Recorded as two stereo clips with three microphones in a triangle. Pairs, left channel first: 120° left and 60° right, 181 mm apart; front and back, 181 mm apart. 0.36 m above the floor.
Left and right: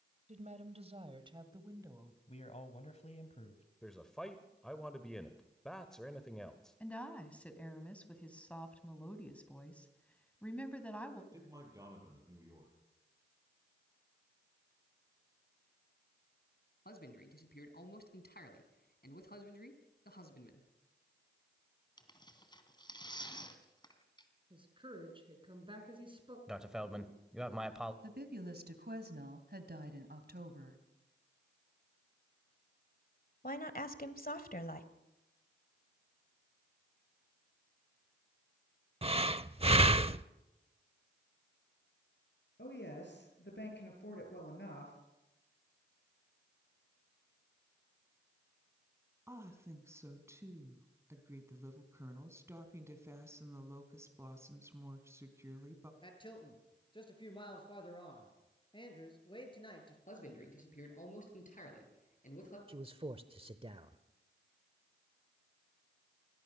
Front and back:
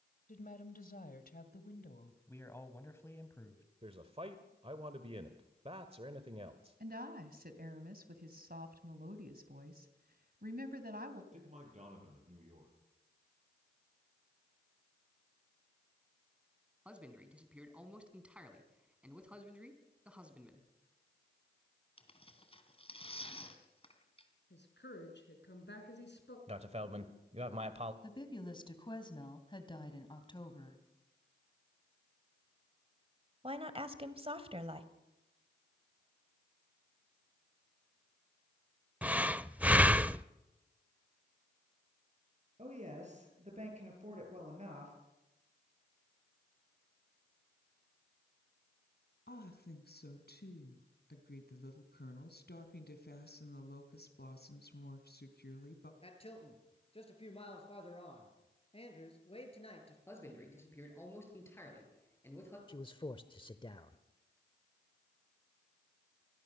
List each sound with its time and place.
0.3 s a woman speaking: 25° right, 2 m; by 2.2 s 15° left, 2.5 m
2.3 s a man speaking: 75° left, 2.5 m
3.8 s a man speaking: 155° right, 1.3 m
6.8 s a woman speaking: 155° right, 2.5 m
11.3 s a man speaking: 130° right, 8.5 m
16.9 s a man speaking: 95° left, 3.5 m
22.0 s tearing paper: 55° left, 2.5 m
24.5 s a woman speaking: straight ahead, 5 m
26.5 s a man speaking: 145° right, 1.8 m
28.0 s a woman speaking: 60° right, 3 m
33.4 s a woman speaking: 130° left, 1.7 m
39.0 s breathing: 100° right, 0.5 m
42.6 s a woman speaking: 130° left, 8.5 m
49.3 s a woman speaking: 15° left, 3.5 m
56.0 s a man speaking: 60° left, 5.5 m
60.1 s a man speaking: 75° left, 8.5 m
62.7 s a man speaking: 35° right, 0.9 m